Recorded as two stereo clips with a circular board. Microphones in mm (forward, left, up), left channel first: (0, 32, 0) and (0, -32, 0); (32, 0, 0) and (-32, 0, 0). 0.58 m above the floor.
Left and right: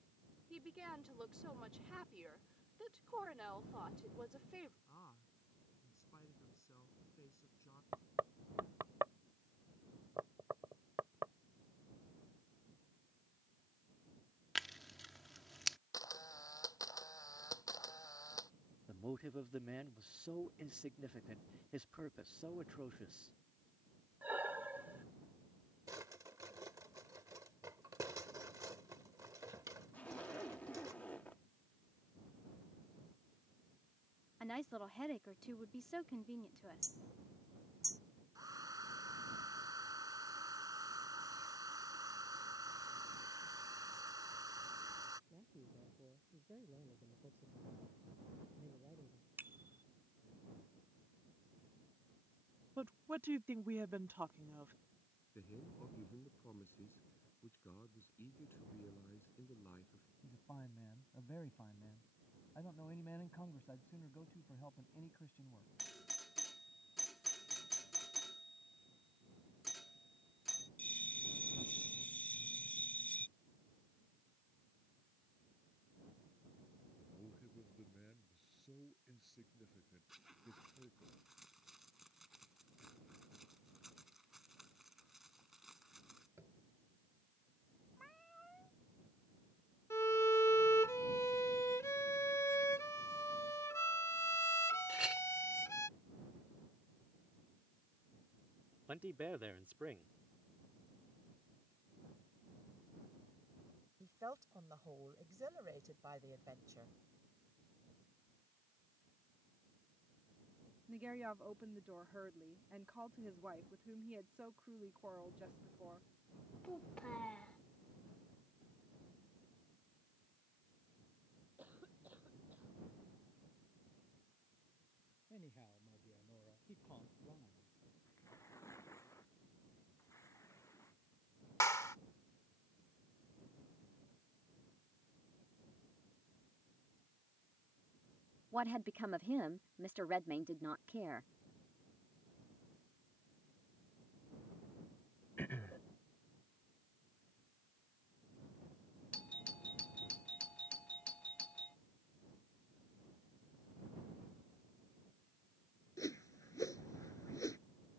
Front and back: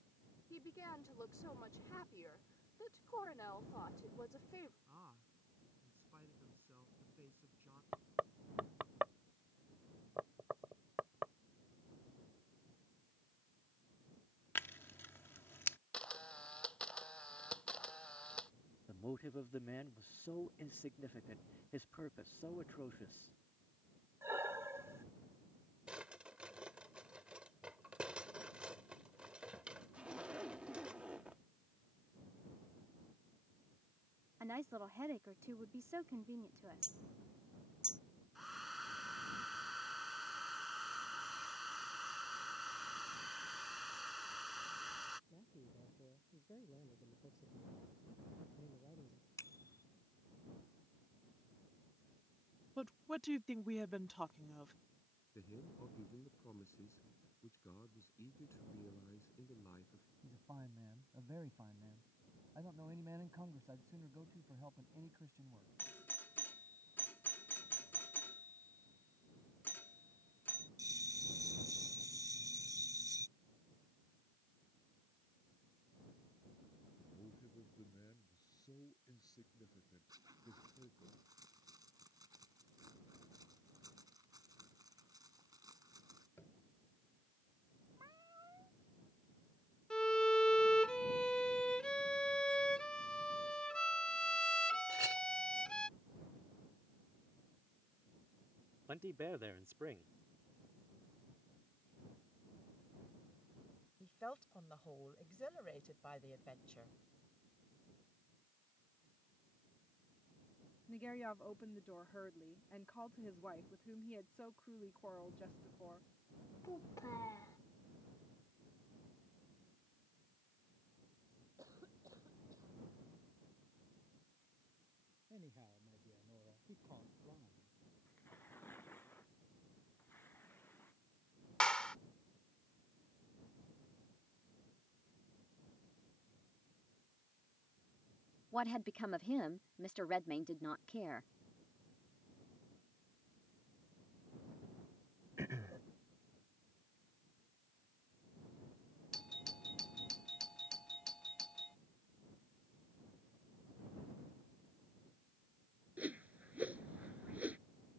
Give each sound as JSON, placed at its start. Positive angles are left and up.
{"t": 0.5, "sound": "a woman speaking", "azimuth_deg": -15}
{"t": 4.9, "sound": "a man speaking", "azimuth_deg": 120}
{"t": 7.9, "sound": "knocking", "azimuth_deg": -120}
{"t": 14.6, "sound": "tearing paper", "azimuth_deg": 5}
{"t": 15.9, "sound": "a camera shutter", "azimuth_deg": 75}
{"t": 18.9, "sound": "a man speaking", "azimuth_deg": -30}
{"t": 24.2, "sound": "breathing", "azimuth_deg": -145}
{"t": 25.9, "sound": "a drawer", "azimuth_deg": -110}
{"t": 29.9, "sound": "a zipper", "azimuth_deg": 125}
{"t": 34.4, "sound": "a woman speaking", "azimuth_deg": 175}
{"t": 36.8, "sound": "hammering", "azimuth_deg": -105}
{"t": 38.4, "sound": "a hair dryer", "azimuth_deg": -95}
{"t": 45.3, "sound": "a man speaking", "azimuth_deg": -35}
{"t": 49.4, "sound": "a bicycle bell", "azimuth_deg": -35}
{"t": 52.8, "sound": "a woman speaking", "azimuth_deg": -95}
{"t": 55.4, "sound": "a man speaking", "azimuth_deg": 40}
{"t": 60.2, "sound": "a man speaking", "azimuth_deg": 145}
{"t": 65.8, "sound": "a doorbell", "azimuth_deg": 0}
{"t": 70.8, "sound": "a bell", "azimuth_deg": 155}
{"t": 77.0, "sound": "a man speaking", "azimuth_deg": 0}
{"t": 80.1, "sound": "a zipper", "azimuth_deg": -175}
{"t": 86.4, "sound": "tapping", "azimuth_deg": -50}
{"t": 88.0, "sound": "a cat meowing", "azimuth_deg": 180}
{"t": 89.9, "sound": "a violin", "azimuth_deg": 75}
{"t": 94.9, "sound": "a clink", "azimuth_deg": -165}
{"t": 98.9, "sound": "a man speaking", "azimuth_deg": -145}
{"t": 104.0, "sound": "a woman speaking", "azimuth_deg": -75}
{"t": 110.9, "sound": "a woman speaking", "azimuth_deg": -45}
{"t": 116.6, "sound": "a child speaking", "azimuth_deg": 20}
{"t": 121.6, "sound": "a cough", "azimuth_deg": -150}
{"t": 125.3, "sound": "a man speaking", "azimuth_deg": 150}
{"t": 128.1, "sound": "tearing paper", "azimuth_deg": 55}
{"t": 131.6, "sound": "a clap", "azimuth_deg": 70}
{"t": 138.5, "sound": "a woman speaking", "azimuth_deg": -65}
{"t": 145.4, "sound": "throat clearing", "azimuth_deg": 145}
{"t": 149.1, "sound": "a doorbell", "azimuth_deg": 60}
{"t": 156.0, "sound": "a whoosh", "azimuth_deg": 115}